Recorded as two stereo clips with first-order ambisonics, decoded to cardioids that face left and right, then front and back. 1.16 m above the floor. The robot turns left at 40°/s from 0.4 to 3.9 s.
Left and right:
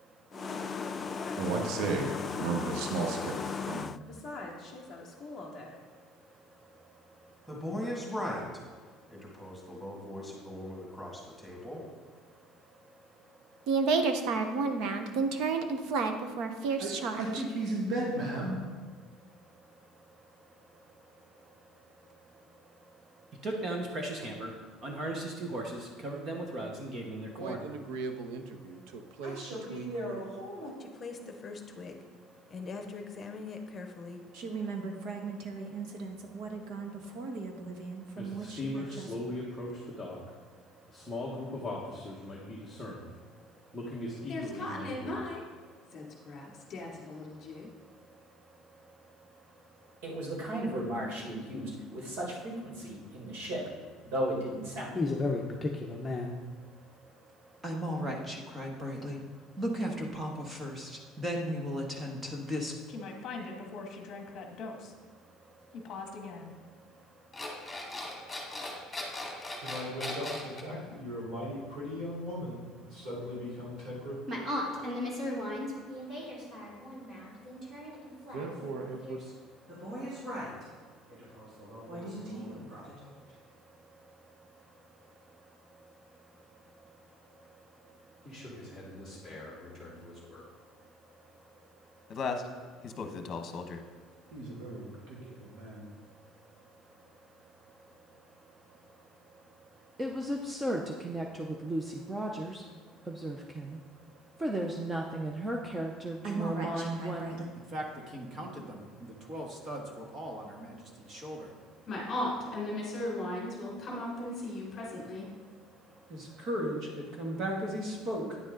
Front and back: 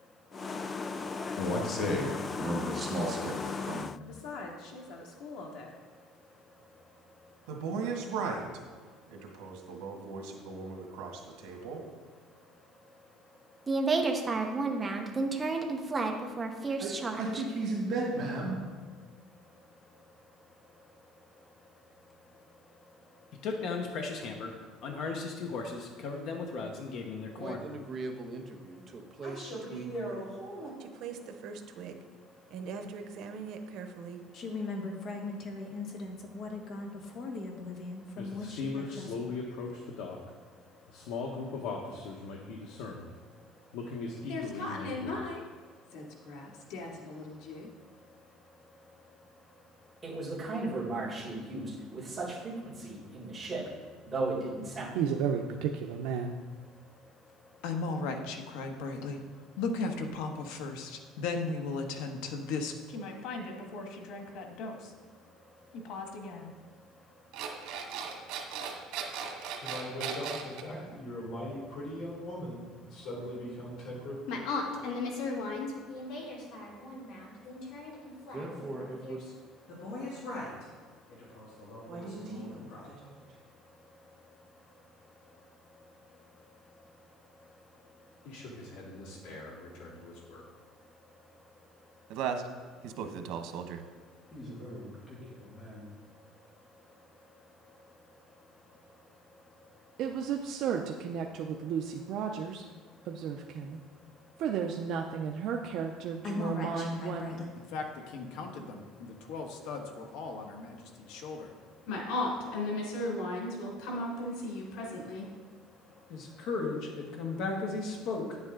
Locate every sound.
1.4 s a man speaking: 45° right, 1.2 m; by 3.9 s 145° right, 1.2 m
4.0 s a woman speaking: 10° left, 1.2 m
7.5 s a man speaking: 175° right, 1.9 m
13.7 s a woman speaking: 105° right, 0.9 m
16.8 s a man speaking: 130° right, 1.8 m
23.3 s a man speaking: 35° right, 0.9 m
27.4 s a man speaking: 115° right, 0.8 m
29.2 s a woman speaking: 50° right, 4 m
30.8 s a woman speaking: 155° left, 0.9 m
34.3 s a woman speaking: 55° right, 1.3 m
38.2 s a man speaking: 5° left, 1.1 m
44.3 s a woman speaking: 30° left, 2.5 m
50.0 s a man speaking: 100° right, 4 m
55.0 s a man speaking: 170° left, 0.6 m
57.6 s a woman speaking: 10° right, 1.1 m
62.9 s a woman speaking: 35° left, 1.4 m
67.3 s an alarm clock: 175° left, 1.5 m
69.6 s a man speaking: 40° right, 4 m
74.3 s a woman speaking: 20° right, 1.9 m
75.9 s a woman speaking: 35° right, 4 m
78.3 s a man speaking: 100° right, 0.9 m
79.7 s a man speaking: 25° right, 2.5 m
81.9 s a woman speaking: 110° right, 2 m
88.2 s a man speaking: 10° right, 3 m
92.1 s a man speaking: 150° left, 0.9 m
94.3 s a man speaking: 70° right, 1.9 m
100.0 s a woman speaking: 165° right, 0.5 m
106.2 s a woman speaking: 55° right, 1.2 m
107.5 s a man speaking: 25° right, 1.3 m
111.9 s a woman speaking: 20° left, 3.5 m
116.1 s a woman speaking: 40° right, 1.4 m